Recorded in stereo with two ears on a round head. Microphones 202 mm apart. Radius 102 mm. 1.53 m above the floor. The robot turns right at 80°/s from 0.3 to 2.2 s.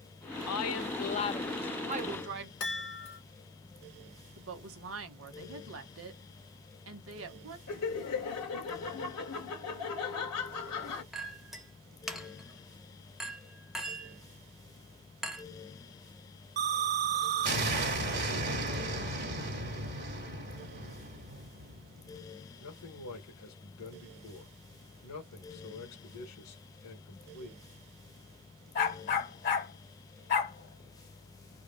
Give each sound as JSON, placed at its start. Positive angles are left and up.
{"t": 0.5, "sound": "a woman speaking", "azimuth_deg": 95, "distance_m": 0.9}
{"t": 2.6, "sound": "a chime", "side_deg": 55, "distance_m": 2.5}
{"t": 4.4, "sound": "a woman speaking", "side_deg": -65, "distance_m": 1.4}
{"t": 7.7, "sound": "laughter", "side_deg": 80, "distance_m": 2.5}
{"t": 11.1, "sound": "a clink", "side_deg": 0, "distance_m": 0.9}
{"t": 16.6, "sound": "an explosion", "side_deg": -45, "distance_m": 1.9}
{"t": 22.6, "sound": "a man speaking", "side_deg": 85, "distance_m": 1.7}
{"t": 28.8, "sound": "a dog barking", "side_deg": 50, "distance_m": 1.9}